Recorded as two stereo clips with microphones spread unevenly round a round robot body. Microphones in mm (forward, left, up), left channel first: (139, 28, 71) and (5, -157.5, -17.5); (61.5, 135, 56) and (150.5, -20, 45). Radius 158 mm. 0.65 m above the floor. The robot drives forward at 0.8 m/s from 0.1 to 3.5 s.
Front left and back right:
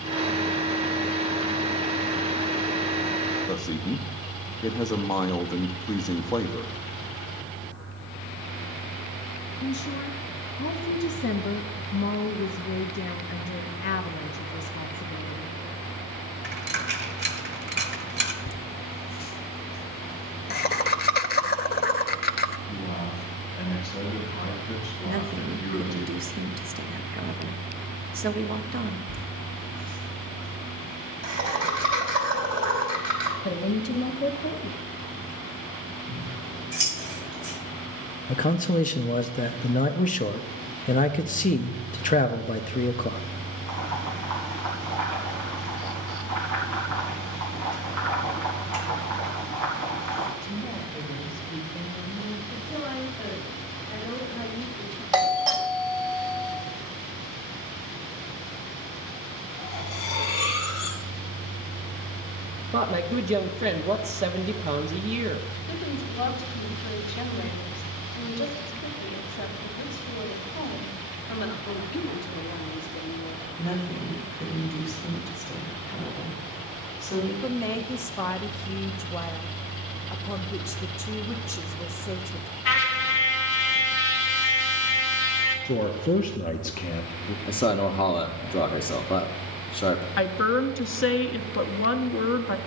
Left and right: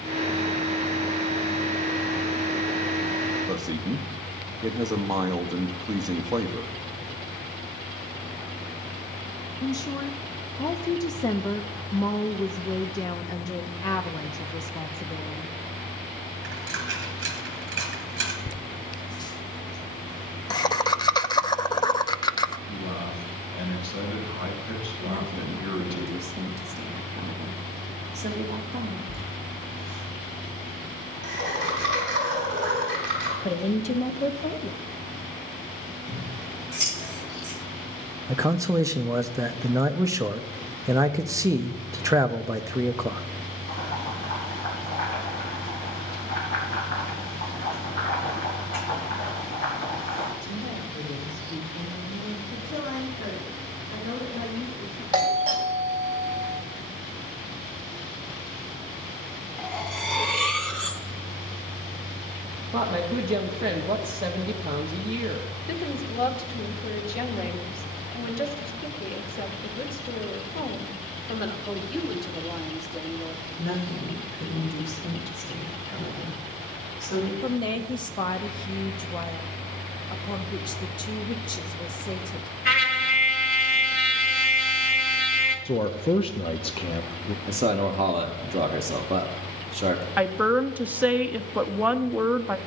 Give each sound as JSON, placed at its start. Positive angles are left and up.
{"t": 3.5, "sound": "a man speaking", "azimuth_deg": -45, "distance_m": 0.8}
{"t": 9.6, "sound": "a woman speaking", "azimuth_deg": 75, "distance_m": 0.6}
{"t": 16.4, "sound": "a dropped coin", "azimuth_deg": -75, "distance_m": 1.5}
{"t": 18.5, "sound": "laughter", "azimuth_deg": 95, "distance_m": 0.5}
{"t": 22.7, "sound": "a man speaking", "azimuth_deg": 135, "distance_m": 5.5}
{"t": 25.1, "sound": "a woman speaking", "azimuth_deg": -105, "distance_m": 0.9}
{"t": 29.1, "sound": "laughter", "azimuth_deg": -100, "distance_m": 3.5}
{"t": 33.4, "sound": "a woman speaking", "azimuth_deg": 105, "distance_m": 0.8}
{"t": 36.1, "sound": "scissors", "azimuth_deg": -165, "distance_m": 6.0}
{"t": 38.3, "sound": "a man speaking", "azimuth_deg": -15, "distance_m": 0.6}
{"t": 43.7, "sound": "boiling", "azimuth_deg": -175, "distance_m": 2.5}
{"t": 50.4, "sound": "a woman speaking", "azimuth_deg": 145, "distance_m": 2.5}
{"t": 52.5, "sound": "a woman speaking", "azimuth_deg": 160, "distance_m": 2.5}
{"t": 55.1, "sound": "a doorbell", "azimuth_deg": -100, "distance_m": 2.0}
{"t": 59.6, "sound": "cutlery clinking", "azimuth_deg": 35, "distance_m": 1.7}
{"t": 62.7, "sound": "a woman speaking", "azimuth_deg": -110, "distance_m": 0.7}
{"t": 65.7, "sound": "a woman speaking", "azimuth_deg": 80, "distance_m": 1.9}
{"t": 71.7, "sound": "a woman speaking", "azimuth_deg": 30, "distance_m": 1.4}
{"t": 73.6, "sound": "a woman speaking", "azimuth_deg": 150, "distance_m": 3.0}
{"t": 77.4, "sound": "a woman speaking", "azimuth_deg": 165, "distance_m": 0.6}
{"t": 82.7, "sound": "a trumpet", "azimuth_deg": 80, "distance_m": 3.0}
{"t": 85.7, "sound": "a man speaking", "azimuth_deg": 120, "distance_m": 0.5}
{"t": 87.5, "sound": "a man speaking", "azimuth_deg": -30, "distance_m": 0.9}
{"t": 90.2, "sound": "a woman speaking", "azimuth_deg": 15, "distance_m": 0.8}